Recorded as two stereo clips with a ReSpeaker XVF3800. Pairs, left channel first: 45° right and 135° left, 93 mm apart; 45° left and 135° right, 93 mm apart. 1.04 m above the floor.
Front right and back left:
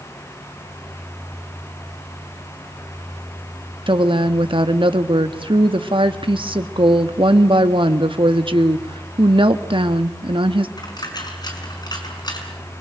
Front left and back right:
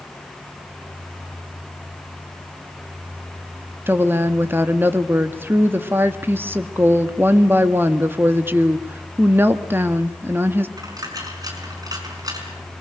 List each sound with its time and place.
3.9 s a woman speaking: 160° left, 1.7 m
10.8 s a dropped coin: 85° right, 5 m